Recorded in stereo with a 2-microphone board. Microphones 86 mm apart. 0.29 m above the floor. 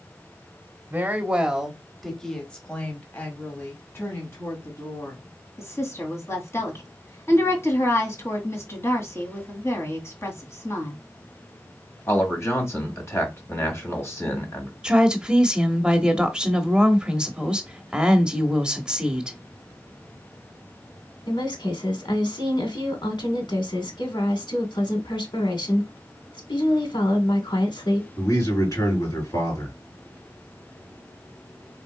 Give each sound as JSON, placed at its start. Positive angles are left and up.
{"t": 0.9, "sound": "a woman speaking", "side_deg": -20, "distance_m": 1.2}
{"t": 5.6, "sound": "a woman speaking", "side_deg": 30, "distance_m": 2.0}
{"t": 12.1, "sound": "a man speaking", "side_deg": 30, "distance_m": 1.8}
{"t": 14.8, "sound": "a woman speaking", "side_deg": -10, "distance_m": 0.9}
{"t": 21.3, "sound": "a woman speaking", "side_deg": 60, "distance_m": 2.0}
{"t": 28.2, "sound": "a man speaking", "side_deg": 40, "distance_m": 3.5}